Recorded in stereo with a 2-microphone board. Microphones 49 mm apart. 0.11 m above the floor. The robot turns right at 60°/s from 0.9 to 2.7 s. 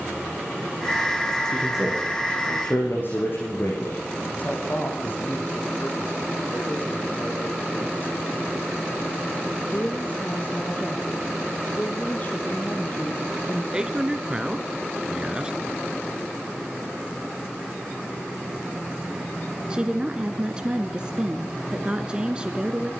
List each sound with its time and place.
1.5 s a man speaking: 25° right, 7.5 m; by 4.0 s 45° left, 7.5 m
4.3 s a man speaking: 35° left (ahead or behind), 6 m
9.7 s a woman speaking: 35° left (ahead or behind), 2.5 m
13.7 s a man speaking: 15° right (ahead or behind), 1.8 m
19.7 s a woman speaking: 20° right (ahead or behind), 1.4 m